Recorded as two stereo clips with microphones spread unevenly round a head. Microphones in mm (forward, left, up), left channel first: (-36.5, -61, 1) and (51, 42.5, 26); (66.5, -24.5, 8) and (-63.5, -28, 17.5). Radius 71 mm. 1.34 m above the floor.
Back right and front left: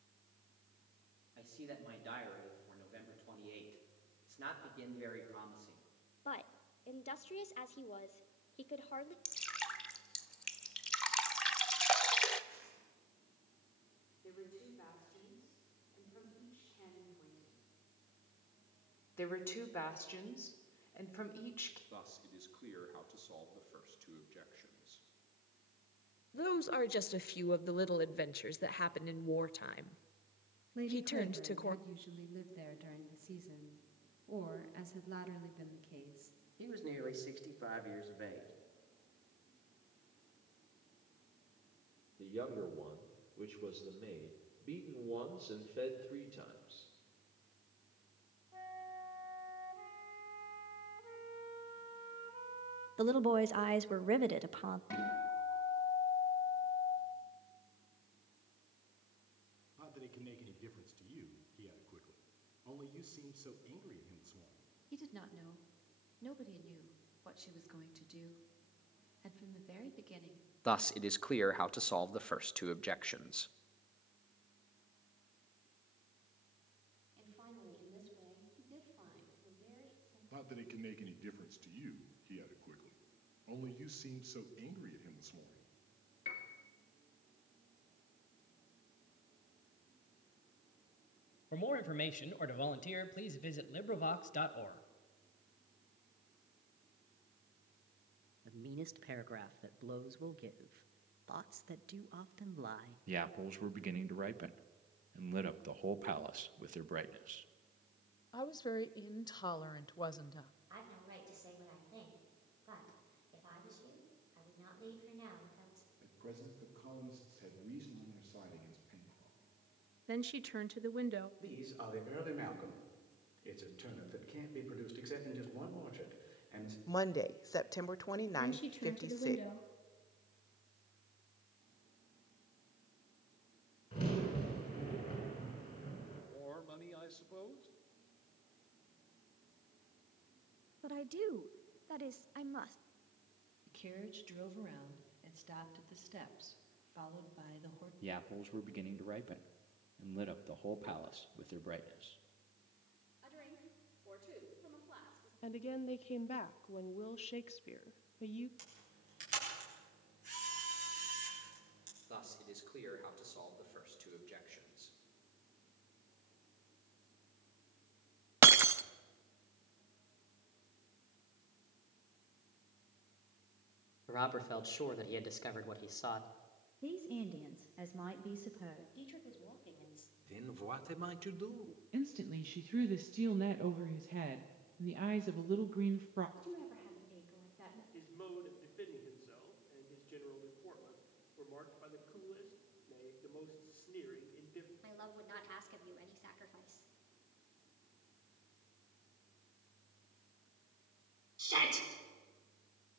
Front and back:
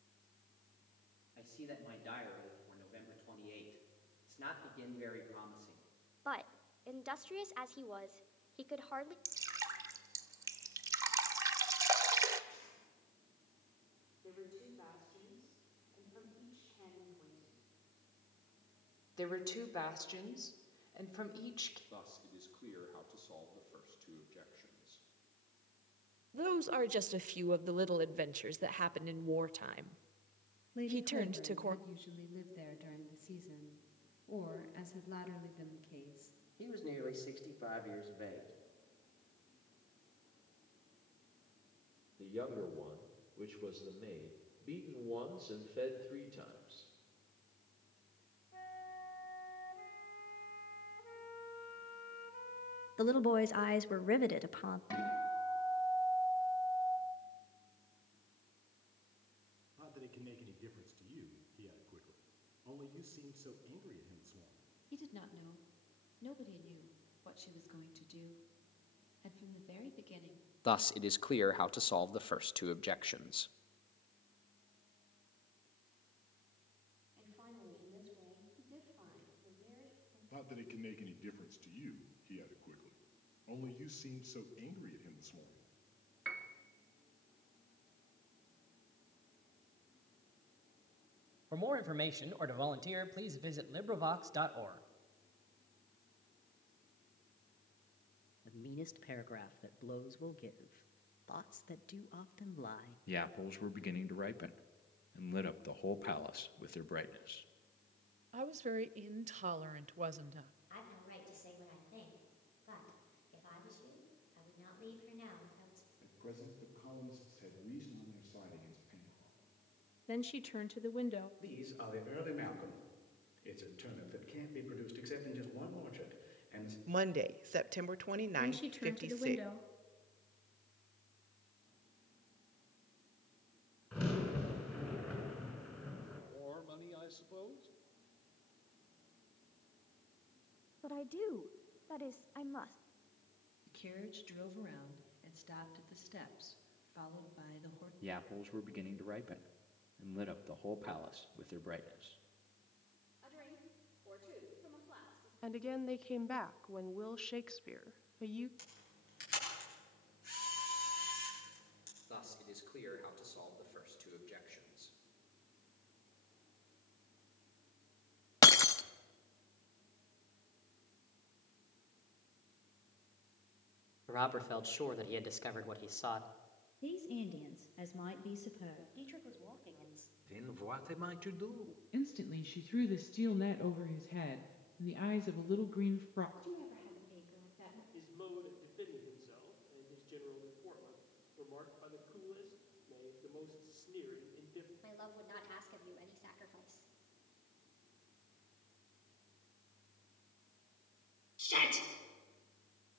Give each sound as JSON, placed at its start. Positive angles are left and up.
{"t": 1.4, "sound": "a man speaking", "azimuth_deg": 40, "distance_m": 3.5}
{"t": 6.2, "sound": "a woman speaking", "azimuth_deg": -95, "distance_m": 0.8}
{"t": 9.2, "sound": "dripping", "azimuth_deg": 135, "distance_m": 0.8}
{"t": 12.5, "sound": "a dropped coin", "azimuth_deg": -20, "distance_m": 8.5}
{"t": 14.2, "sound": "a woman speaking", "azimuth_deg": -50, "distance_m": 5.0}
{"t": 19.2, "sound": "a woman speaking", "azimuth_deg": -60, "distance_m": 2.5}
{"t": 21.9, "sound": "a man speaking", "azimuth_deg": 65, "distance_m": 2.5}
{"t": 26.3, "sound": "a woman speaking", "azimuth_deg": -155, "distance_m": 0.5}
{"t": 30.8, "sound": "a woman speaking", "azimuth_deg": 30, "distance_m": 2.0}
{"t": 36.6, "sound": "a man speaking", "azimuth_deg": 60, "distance_m": 3.0}
{"t": 42.2, "sound": "a man speaking", "azimuth_deg": 90, "distance_m": 2.0}
{"t": 48.5, "sound": "a flute", "azimuth_deg": 0, "distance_m": 2.0}
{"t": 53.0, "sound": "a woman speaking", "azimuth_deg": 0, "distance_m": 0.8}
{"t": 54.9, "sound": "a guitar", "azimuth_deg": -60, "distance_m": 7.0}
{"t": 59.8, "sound": "a man speaking", "azimuth_deg": 110, "distance_m": 3.0}
{"t": 64.9, "sound": "a woman speaking", "azimuth_deg": -35, "distance_m": 2.0}
{"t": 70.7, "sound": "a man speaking", "azimuth_deg": -50, "distance_m": 0.5}
{"t": 77.2, "sound": "a woman speaking", "azimuth_deg": 100, "distance_m": 4.0}
{"t": 80.3, "sound": "a man speaking", "azimuth_deg": 40, "distance_m": 2.0}
{"t": 86.2, "sound": "a piano", "azimuth_deg": -85, "distance_m": 2.5}
{"t": 91.5, "sound": "a man speaking", "azimuth_deg": -115, "distance_m": 0.8}
{"t": 98.5, "sound": "a woman speaking", "azimuth_deg": 35, "distance_m": 0.9}
{"t": 103.1, "sound": "a man speaking", "azimuth_deg": 20, "distance_m": 1.1}
{"t": 108.3, "sound": "a woman speaking", "azimuth_deg": -170, "distance_m": 0.6}
{"t": 110.7, "sound": "a woman speaking", "azimuth_deg": -10, "distance_m": 6.5}
{"t": 116.0, "sound": "a man speaking", "azimuth_deg": 40, "distance_m": 3.0}
{"t": 120.1, "sound": "a woman speaking", "azimuth_deg": 50, "distance_m": 0.8}
{"t": 121.4, "sound": "a man speaking", "azimuth_deg": -10, "distance_m": 4.5}
{"t": 126.9, "sound": "a woman speaking", "azimuth_deg": 175, "distance_m": 0.6}
{"t": 128.4, "sound": "a woman speaking", "azimuth_deg": -85, "distance_m": 3.0}
{"t": 133.9, "sound": "a crack", "azimuth_deg": -75, "distance_m": 7.0}
{"t": 136.3, "sound": "a man speaking", "azimuth_deg": -50, "distance_m": 1.7}
{"t": 140.8, "sound": "a woman speaking", "azimuth_deg": 75, "distance_m": 0.5}
{"t": 143.7, "sound": "a woman speaking", "azimuth_deg": 15, "distance_m": 2.0}
{"t": 148.0, "sound": "a man speaking", "azimuth_deg": 95, "distance_m": 0.8}
{"t": 153.2, "sound": "a woman speaking", "azimuth_deg": 80, "distance_m": 4.0}
{"t": 155.4, "sound": "a woman speaking", "azimuth_deg": -85, "distance_m": 0.5}
{"t": 158.6, "sound": "a camera shutter", "azimuth_deg": 15, "distance_m": 9.5}
{"t": 162.1, "sound": "a man speaking", "azimuth_deg": 30, "distance_m": 3.5}
{"t": 168.4, "sound": "breaking glass", "azimuth_deg": 50, "distance_m": 0.6}
{"t": 174.1, "sound": "a man speaking", "azimuth_deg": -65, "distance_m": 1.6}
{"t": 176.8, "sound": "a woman speaking", "azimuth_deg": -30, "distance_m": 1.4}
{"t": 178.9, "sound": "a woman speaking", "azimuth_deg": -75, "distance_m": 2.5}
{"t": 180.3, "sound": "a man speaking", "azimuth_deg": 100, "distance_m": 1.3}
{"t": 181.9, "sound": "a woman speaking", "azimuth_deg": 30, "distance_m": 1.0}
{"t": 186.4, "sound": "a woman speaking", "azimuth_deg": -35, "distance_m": 3.5}
{"t": 187.9, "sound": "a man speaking", "azimuth_deg": -55, "distance_m": 4.0}
{"t": 194.8, "sound": "a woman speaking", "azimuth_deg": 65, "distance_m": 4.0}
{"t": 201.4, "sound": "a shout", "azimuth_deg": -10, "distance_m": 5.5}